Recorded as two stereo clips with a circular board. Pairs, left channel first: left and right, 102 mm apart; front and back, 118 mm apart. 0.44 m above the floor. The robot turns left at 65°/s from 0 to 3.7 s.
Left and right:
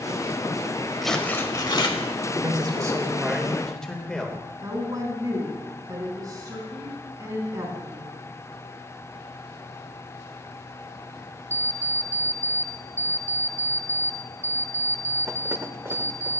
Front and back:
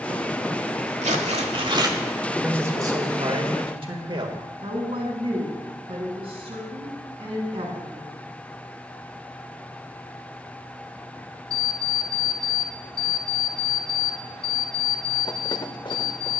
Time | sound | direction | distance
1.0 | tearing paper | straight behind | 1.0 m
2.3 | a man speaking | 100° right | 1.5 m
4.6 | a woman speaking | 140° right | 4 m
11.5 | an alarm clock | 30° right | 0.8 m